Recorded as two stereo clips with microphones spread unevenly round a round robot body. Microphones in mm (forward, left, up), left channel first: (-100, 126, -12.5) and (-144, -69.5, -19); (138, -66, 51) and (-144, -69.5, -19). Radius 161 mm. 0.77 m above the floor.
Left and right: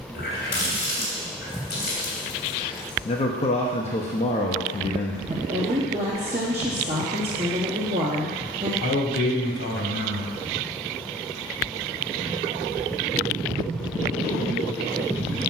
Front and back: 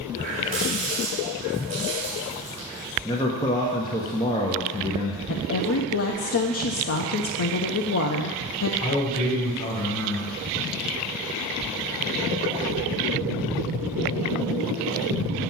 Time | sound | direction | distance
0.1 | a running tap | 110° left | 3.5 m
3.0 | a man speaking | 90° left | 1.0 m
5.3 | a woman speaking | 40° right | 0.7 m
8.8 | a man speaking | 75° left | 2 m